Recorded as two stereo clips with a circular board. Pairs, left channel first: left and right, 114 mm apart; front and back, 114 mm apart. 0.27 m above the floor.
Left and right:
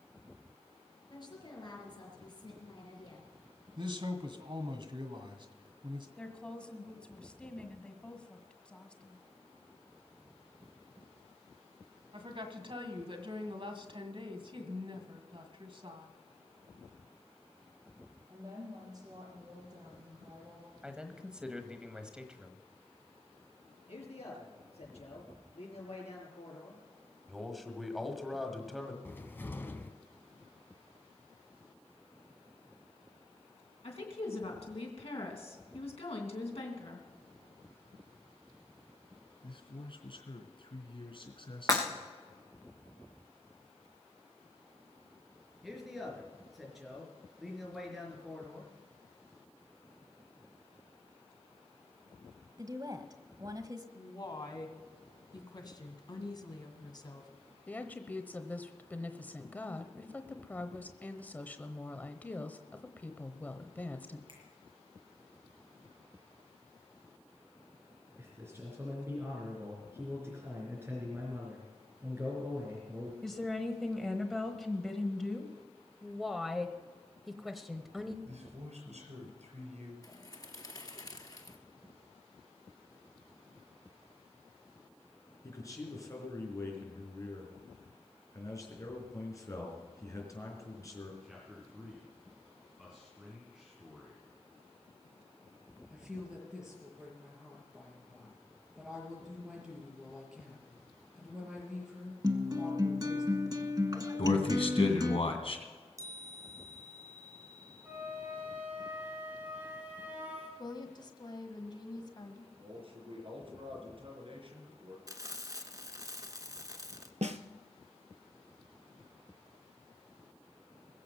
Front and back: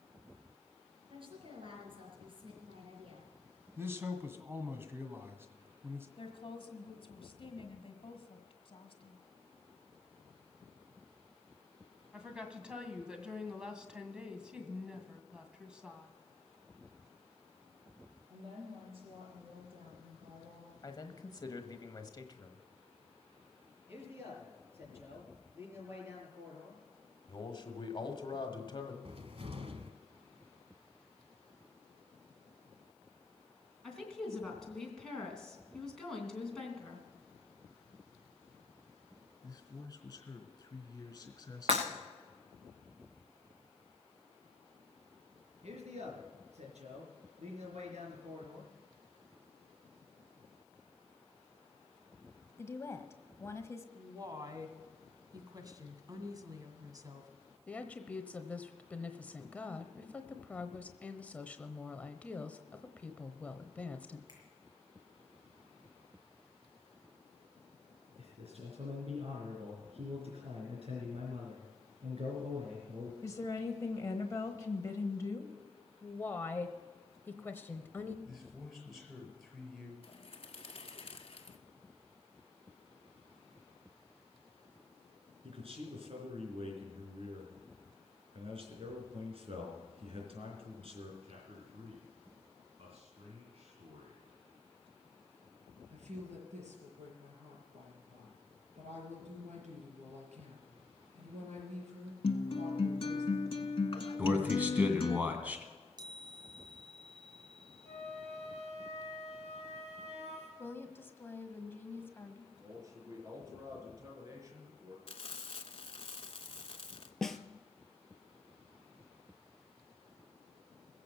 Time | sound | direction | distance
1.1 | a woman speaking | 140° left | 5 m
3.8 | a man speaking | 115° right | 1.8 m
6.2 | a woman speaking | 10° left | 1.9 m
12.1 | a woman speaking | 100° right | 2 m
18.3 | a woman speaking | 145° right | 6.5 m
20.8 | a man speaking | 10° right | 1.3 m
23.9 | a man speaking | 110° left | 6 m
27.3 | a man speaking | straight ahead | 1.7 m
29.1 | a cupboard door | 160° left | 1.1 m
33.8 | a woman speaking | 85° left | 3 m
39.4 | a man speaking | 55° left | 3.5 m
41.7 | breaking glass | 145° left | 3.5 m
45.6 | a man speaking | straight behind | 4 m
52.6 | a woman speaking | 55° right | 1.2 m
54.0 | a woman speaking | 130° left | 1.9 m
57.7 | a woman speaking | 50° left | 0.9 m
64.3 | a finger snap | 130° right | 5.5 m
68.2 | a man speaking | 160° right | 4 m
73.2 | a woman speaking | 10° left | 1.2 m
76.0 | a woman speaking | straight ahead | 0.9 m
78.2 | a man speaking | 90° right | 5 m
80.0 | a bird | 35° left | 1.5 m
85.4 | a man speaking | 150° left | 4.5 m
91.2 | a man speaking | 175° right | 3 m
95.9 | a woman speaking | 175° right | 5.5 m
102.2 | a guitar | 35° right | 1.1 m
104.2 | a man speaking | 105° left | 2.5 m
106.0 | a chime | 145° right | 1.9 m
107.8 | a flute | 165° right | 6 m
110.6 | a woman speaking | 65° left | 1.7 m
112.6 | a man speaking | 120° right | 4.5 m
115.1 | frying | 35° right | 1.0 m
117.2 | a snare drum | 85° right | 1.0 m